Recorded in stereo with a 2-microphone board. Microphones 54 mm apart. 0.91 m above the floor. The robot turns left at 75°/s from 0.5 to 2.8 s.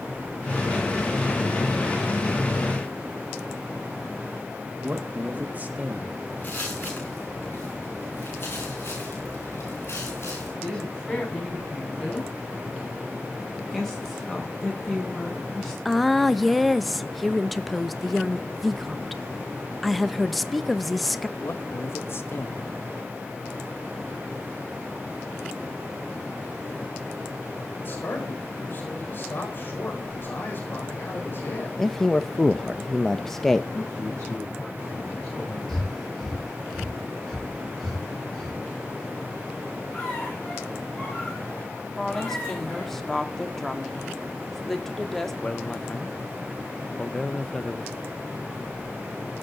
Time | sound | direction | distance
4.8 | a man speaking | 35° right (ahead or behind) | 1.0 m
6.3 | footsteps | 35° left (ahead or behind) | 6.5 m
10.6 | a woman speaking | 15° left (ahead or behind) | 9 m
13.7 | a woman speaking | 10° left (ahead or behind) | 8 m
15.8 | a woman speaking | centre (ahead or behind) | 0.8 m
21.4 | a man speaking | 45° left (ahead or behind) | 1.7 m
27.8 | a man speaking | 40° left (ahead or behind) | 4.5 m
31.8 | a man speaking | 5° left (ahead or behind) | 0.6 m
33.7 | a man speaking | 20° left (ahead or behind) | 6.5 m
35.7 | breathing | 10° left (ahead or behind) | 9 m
39.9 | a squeak | 20° left (ahead or behind) | 9 m
42.0 | a woman speaking | 5° left (ahead or behind) | 1.7 m
45.4 | a man speaking | 10° left (ahead or behind) | 0.9 m